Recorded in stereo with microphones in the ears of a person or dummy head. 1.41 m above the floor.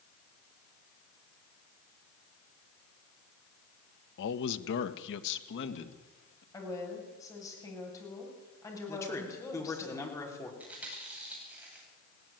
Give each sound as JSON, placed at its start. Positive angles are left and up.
{"t": 4.2, "sound": "a man speaking", "side_deg": 65, "distance_m": 1.0}
{"t": 6.5, "sound": "a woman speaking", "side_deg": 20, "distance_m": 7.5}
{"t": 8.9, "sound": "a man speaking", "side_deg": 15, "distance_m": 5.0}
{"t": 10.6, "sound": "chewing", "side_deg": -5, "distance_m": 10.0}